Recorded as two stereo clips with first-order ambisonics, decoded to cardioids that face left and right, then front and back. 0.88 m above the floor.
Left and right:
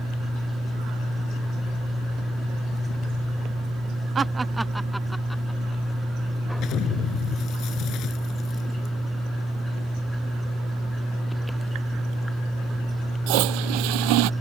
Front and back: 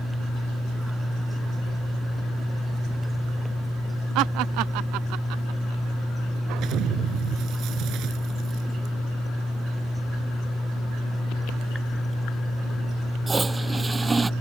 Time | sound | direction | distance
4.2 | laughter | 155° right | ?
6.6 | an explosion | 135° left | ?
13.3 | a toilet flushing | 100° right | ?